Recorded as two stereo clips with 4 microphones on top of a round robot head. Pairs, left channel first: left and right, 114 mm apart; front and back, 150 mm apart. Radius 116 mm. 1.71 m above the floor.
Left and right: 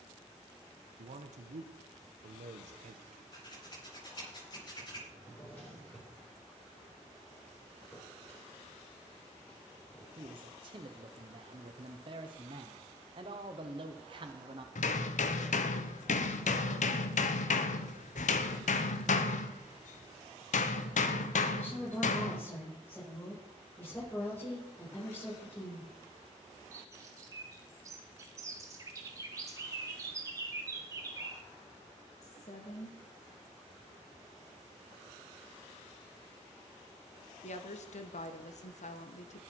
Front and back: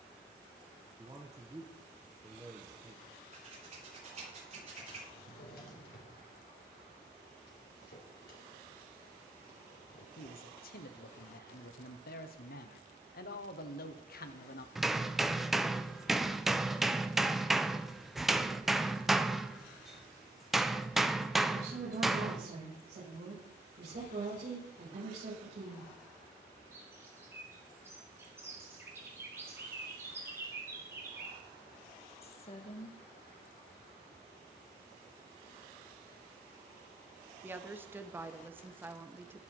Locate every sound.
1.0 s a man speaking: 105° right, 1.1 m
3.3 s scissors: 145° left, 9.5 m
5.1 s a drawer: 10° left, 4 m
10.2 s a man speaking: 35° right, 1.1 m
14.8 s hammering: 90° left, 0.9 m
21.5 s a woman speaking: 160° left, 7.5 m
26.7 s a bird: 115° right, 1.1 m
32.2 s a woman speaking: 45° left, 2 m
37.4 s a woman speaking: 105° left, 1.5 m